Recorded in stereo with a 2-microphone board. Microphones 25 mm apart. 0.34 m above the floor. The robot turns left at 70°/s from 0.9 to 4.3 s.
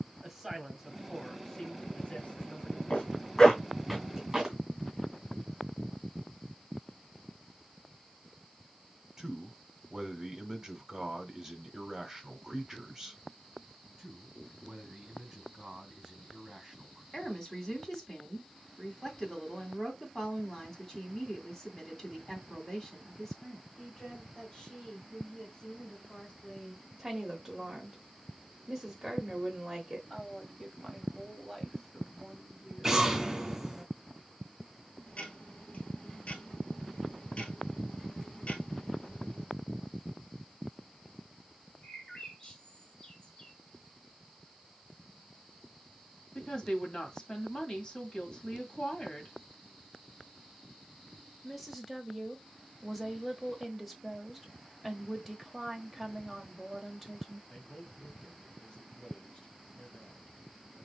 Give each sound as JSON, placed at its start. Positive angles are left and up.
{"t": 0.2, "sound": "a man speaking", "azimuth_deg": -155, "distance_m": 1.5}
{"t": 2.9, "sound": "a zipper", "side_deg": 60, "distance_m": 2.0}
{"t": 9.2, "sound": "a man speaking", "side_deg": -15, "distance_m": 1.5}
{"t": 14.0, "sound": "a man speaking", "side_deg": -15, "distance_m": 2.5}
{"t": 17.1, "sound": "a woman speaking", "side_deg": 20, "distance_m": 2.5}
{"t": 23.8, "sound": "a woman speaking", "side_deg": 35, "distance_m": 2.5}
{"t": 27.0, "sound": "a woman speaking", "side_deg": -10, "distance_m": 1.2}
{"t": 30.1, "sound": "a woman speaking", "side_deg": 10, "distance_m": 1.5}
{"t": 32.8, "sound": "an explosion", "side_deg": -10, "distance_m": 1.2}
{"t": 35.1, "sound": "ticking", "side_deg": 55, "distance_m": 1.2}
{"t": 41.8, "sound": "a bird", "side_deg": 35, "distance_m": 1.8}
{"t": 46.4, "sound": "a woman speaking", "side_deg": 30, "distance_m": 1.9}
{"t": 51.4, "sound": "a woman speaking", "side_deg": 5, "distance_m": 1.2}
{"t": 57.5, "sound": "a man speaking", "side_deg": 35, "distance_m": 2.5}